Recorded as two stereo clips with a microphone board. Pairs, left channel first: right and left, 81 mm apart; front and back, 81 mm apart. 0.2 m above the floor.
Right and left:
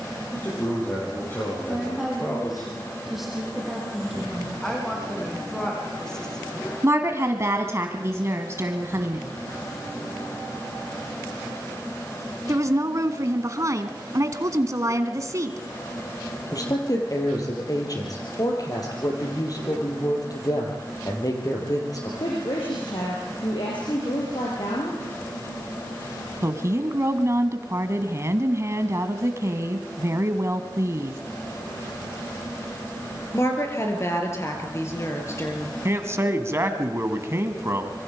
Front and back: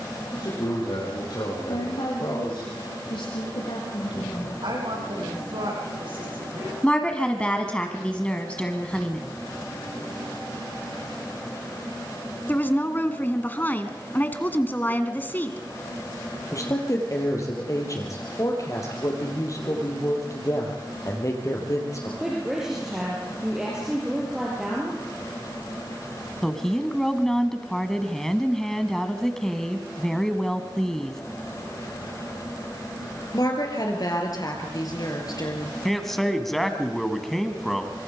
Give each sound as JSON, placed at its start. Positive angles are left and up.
{"t": 0.3, "sound": "a man speaking", "azimuth_deg": -35, "distance_m": 8.0}
{"t": 1.7, "sound": "a woman speaking", "azimuth_deg": 0, "distance_m": 6.5}
{"t": 4.6, "sound": "a woman speaking", "azimuth_deg": -170, "distance_m": 8.5}
{"t": 6.8, "sound": "a woman speaking", "azimuth_deg": 65, "distance_m": 1.5}
{"t": 12.5, "sound": "a woman speaking", "azimuth_deg": 60, "distance_m": 1.5}
{"t": 16.5, "sound": "a woman speaking", "azimuth_deg": -50, "distance_m": 5.0}
{"t": 22.2, "sound": "a woman speaking", "azimuth_deg": -100, "distance_m": 5.0}
{"t": 26.4, "sound": "a woman speaking", "azimuth_deg": 80, "distance_m": 1.5}
{"t": 33.3, "sound": "a woman speaking", "azimuth_deg": -35, "distance_m": 4.5}
{"t": 35.9, "sound": "a man speaking", "azimuth_deg": 85, "distance_m": 1.8}